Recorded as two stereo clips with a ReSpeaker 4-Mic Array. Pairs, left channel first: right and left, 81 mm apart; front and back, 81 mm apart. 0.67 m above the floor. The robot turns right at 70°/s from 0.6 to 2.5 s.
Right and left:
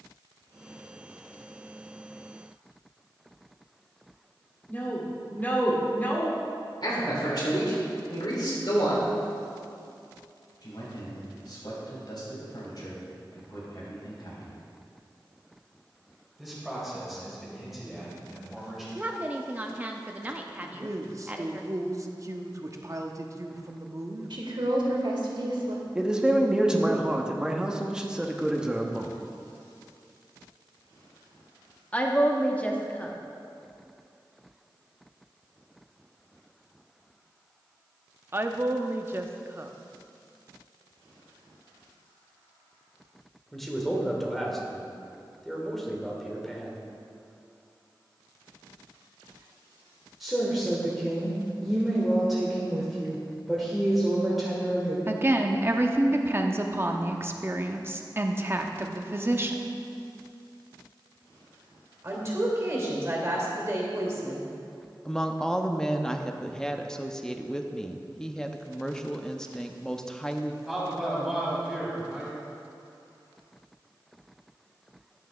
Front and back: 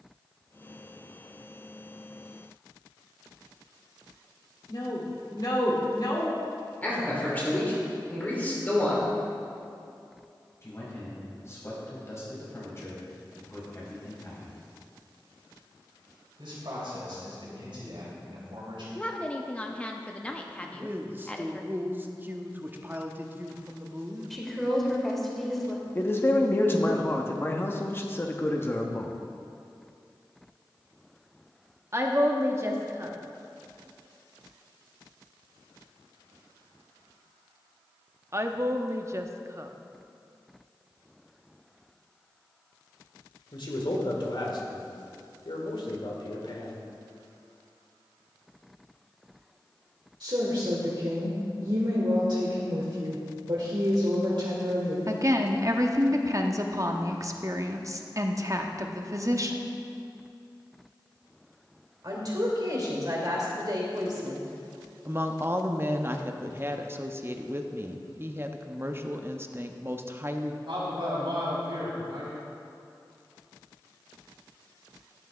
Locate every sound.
4.7 s a woman speaking: 25° right, 2 m
6.8 s a man speaking: 70° right, 2.5 m
10.6 s a man speaking: 55° right, 4 m
16.4 s a man speaking: straight behind, 3 m
18.9 s a woman speaking: 50° left, 0.7 m
20.6 s a man speaking: 125° left, 0.9 m
24.3 s a woman speaking: 85° left, 2 m
25.9 s a man speaking: 15° left, 1.0 m
31.9 s a woman speaking: 150° right, 1.1 m
38.3 s a woman speaking: 140° left, 0.7 m
43.5 s a man speaking: straight ahead, 1.8 m
50.2 s a woman speaking: straight behind, 1.8 m
55.1 s a woman speaking: 145° left, 0.8 m
62.0 s a woman speaking: 145° left, 2.5 m
65.0 s a woman speaking: 160° right, 0.6 m
70.7 s a man speaking: straight behind, 4 m